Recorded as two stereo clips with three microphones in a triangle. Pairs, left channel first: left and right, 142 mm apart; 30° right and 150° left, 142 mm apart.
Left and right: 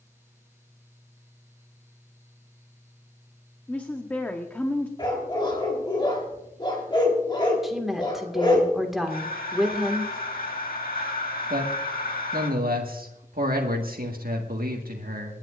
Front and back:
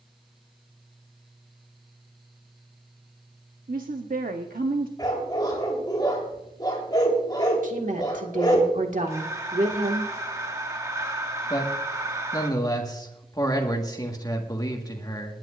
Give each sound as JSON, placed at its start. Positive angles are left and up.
{"t": 3.7, "sound": "a woman speaking", "azimuth_deg": 170, "distance_m": 1.0}
{"t": 5.0, "sound": "a dog barking", "azimuth_deg": 30, "distance_m": 3.0}
{"t": 7.6, "sound": "a woman speaking", "azimuth_deg": 180, "distance_m": 1.8}
{"t": 9.1, "sound": "breathing", "azimuth_deg": 80, "distance_m": 1.9}
{"t": 11.5, "sound": "a man speaking", "azimuth_deg": -95, "distance_m": 1.5}